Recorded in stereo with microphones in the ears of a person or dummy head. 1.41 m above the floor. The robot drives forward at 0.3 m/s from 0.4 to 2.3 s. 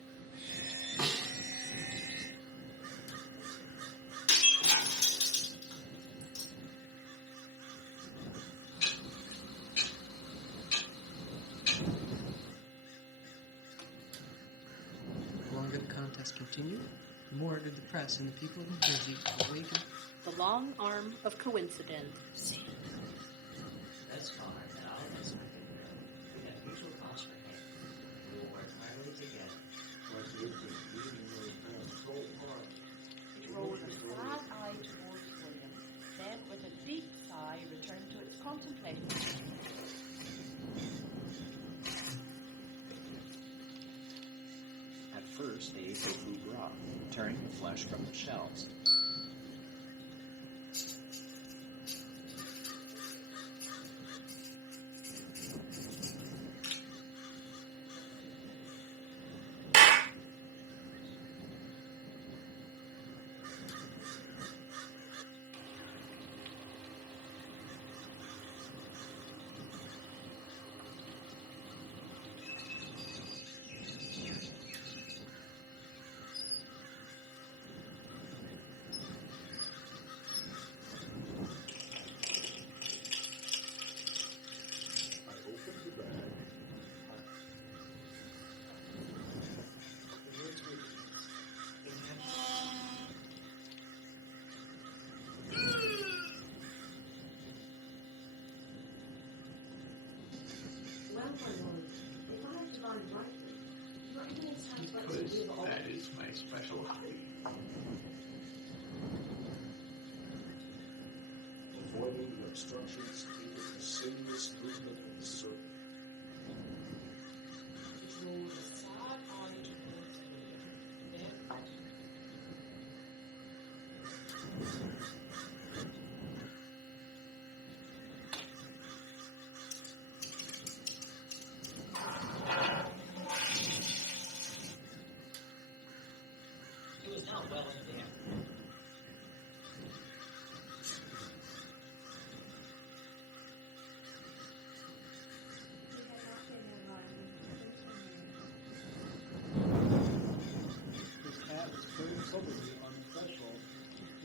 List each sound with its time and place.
1.0 s a snare drum: centre (ahead or behind), 2 m
4.3 s breaking glass: 75° left (ahead or behind), 5 m
8.7 s ticking: 65° left (ahead or behind), 3 m
13.8 s tapping: 85° left, 4.5 m
15.5 s a man speaking: 40° left (ahead or behind), 0.7 m
18.8 s a rattle: 30° left (ahead or behind), 0.5 m
20.2 s a woman speaking: 40° right (ahead or behind), 0.6 m
22.3 s whispering: 85° left, 3.5 m
24.1 s a man speaking: 85° left, 5.5 m
30.1 s a man speaking: 85° left, 8 m
33.4 s a woman speaking: 5° right (ahead or behind), 1.6 m
39.1 s a splash: 55° left (ahead or behind), 3 m
45.1 s a man speaking: 25° right (ahead or behind), 0.7 m
48.9 s a bell: 75° left (ahead or behind), 1.9 m
50.7 s writing: 80° left, 3 m
56.6 s a camera shutter: 70° left (ahead or behind), 3.5 m
59.7 s a clap: 30° right (ahead or behind), 0.6 m
65.5 s frying: 5° right (ahead or behind), 1.7 m
72.4 s a bird: 50° left (ahead or behind), 1.3 m
75.3 s a squeak: 50° left (ahead or behind), 2.0 m
81.7 s crushing: 75° left (ahead or behind), 3.5 m
85.3 s a man speaking: centre (ahead or behind), 1.4 m
87.5 s footsteps: 20° right (ahead or behind), 1.7 m; by 90.2 s 60° left (ahead or behind), 3 m
90.2 s a man speaking: 55° left (ahead or behind), 3 m
92.2 s a blender: 40° right (ahead or behind), 0.6 m
95.5 s a scream: 75° left (ahead or behind), 3 m
101.1 s a woman speaking: 80° left, 4.5 m
104.8 s a man speaking: 85° left, 8 m
107.5 s a thud: 75° left (ahead or behind), 5 m
111.7 s a man speaking: 80° left, 6.5 m
118.0 s a woman speaking: 75° left (ahead or behind), 5 m
121.5 s a thud: 50° left (ahead or behind), 1.8 m
128.3 s crushing: 5° right (ahead or behind), 2.0 m
129.7 s scissors: 55° left (ahead or behind), 3 m
131.9 s a running tap: 80° left, 5.5 m
137.0 s a man speaking: 80° left, 4.5 m
140.8 s a sneeze: 50° left (ahead or behind), 1.3 m
145.9 s a woman speaking: 80° left, 4.5 m
151.2 s a man speaking: 45° left (ahead or behind), 1.2 m